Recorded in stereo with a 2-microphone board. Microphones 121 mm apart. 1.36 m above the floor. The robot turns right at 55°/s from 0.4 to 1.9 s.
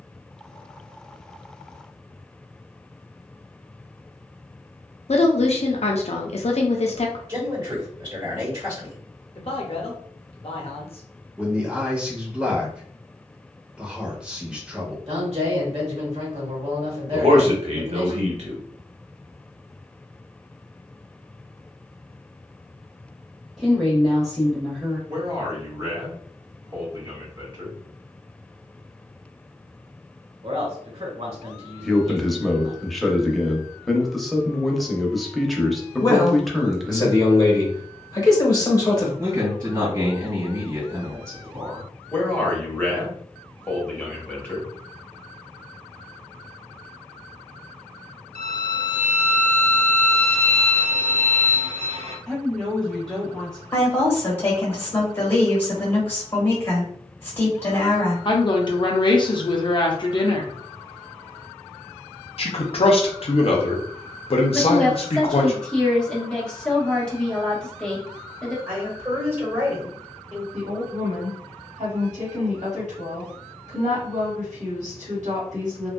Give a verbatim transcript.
Little Lucien Armstrong is living with his step. Genuine truth, Mister Narnay, trust me. Goodbye, Gretel. Goodbye, Hans. When the eye sees black, the heart sees trouble. John Jay and Benjamin Franklin were well enough in their... The horse had paid no heed to. Kinraid now seemed in a hurry. Where are you, Rad? Called the young inventor. Or else, the Kurt wants them to use... He opened his mouth and shut it again, and with a sudden wincing of his features, abruptly well, turned and... said the young lady, I guess there was some sort of... Lincoln did not gain any immediate eminence at the bar. Where are you, Rad? Called the young inventor. Heaven knows we don't want... I have also taken to smoke the leaves of the Nux vomica, steeped in ara. I'm going to run races with her after dinner. She could trust to another, but in silence be quiet. With tears and begged so hard to be allowed to stay that the... I have perused a writing. The old woman, having taken the other twelve, could not well refuse to adopt these little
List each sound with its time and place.
5.1 s a woman speaking: 60° left (ahead or behind), 0.5 m
7.3 s a man speaking: 25° right (ahead or behind), 1.4 m
9.3 s a man speaking: 50° left (ahead or behind), 0.7 m
11.4 s a man speaking: 10° right (ahead or behind), 0.9 m
15.1 s a man speaking: 55° right (ahead or behind), 1.1 m
17.1 s a man speaking: 65° right (ahead or behind), 1.0 m
23.6 s a woman speaking: centre (ahead or behind), 0.9 m
25.1 s a man speaking: 35° right (ahead or behind), 1.6 m
30.4 s a man speaking: 55° right (ahead or behind), 1.1 m
31.8 s a man speaking: centre (ahead or behind), 0.5 m
36.0 s a man speaking: 30° left (ahead or behind), 0.9 m
39.2 s a man speaking: 25° right (ahead or behind), 1.8 m
42.1 s a man speaking: 15° left (ahead or behind), 1.1 m
48.4 s a violin: 65° right (ahead or behind), 0.6 m
52.3 s a woman speaking: 5° left (ahead or behind), 0.9 m
53.7 s a woman speaking: 20° left (ahead or behind), 1.5 m
58.2 s a woman speaking: 40° left (ahead or behind), 0.5 m
62.4 s a man speaking: 55° left (ahead or behind), 0.6 m
64.5 s a woman speaking: 10° left (ahead or behind), 1.0 m
68.7 s a woman speaking: 20° right (ahead or behind), 1.5 m
70.5 s a woman speaking: 80° right, 1.0 m